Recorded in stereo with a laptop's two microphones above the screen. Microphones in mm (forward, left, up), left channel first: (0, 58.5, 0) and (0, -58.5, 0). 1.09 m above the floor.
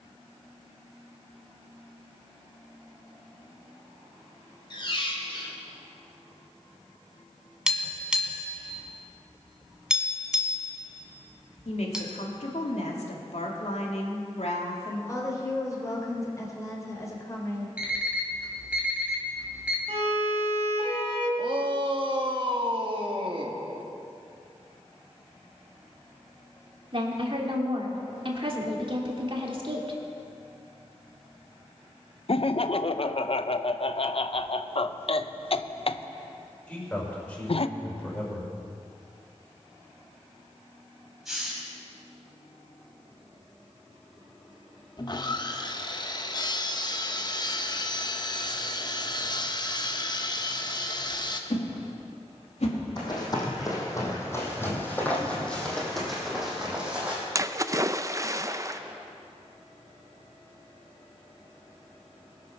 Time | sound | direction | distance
4.7 | a squeak | 45° left (ahead or behind) | 2.5 m
7.7 | tapping | 5° right (ahead or behind) | 1.8 m
11.7 | a woman speaking | 70° left (ahead or behind) | 2.5 m
15.1 | a woman speaking | 30° left (ahead or behind) | 3.5 m
17.8 | an alarm clock | 10° right (ahead or behind) | 3 m
19.9 | a violin | 60° right (ahead or behind) | 2.5 m
21.4 | a shout | 45° right (ahead or behind) | 1.6 m
26.9 | a woman speaking | 50° right (ahead or behind) | 2.5 m
32.3 | laughter | 55° left (ahead or behind) | 0.5 m
36.7 | a man speaking | 15° left (ahead or behind) | 5 m
41.2 | a hiss | centre (ahead or behind) | 3.5 m
45.0 | sawing | 40° left (ahead or behind) | 0.9 m
51.5 | a whoosh | 70° left (ahead or behind) | 2.5 m
53.0 | running footsteps | 40° left (ahead or behind) | 3 m
57.4 | a splash | 25° right (ahead or behind) | 0.5 m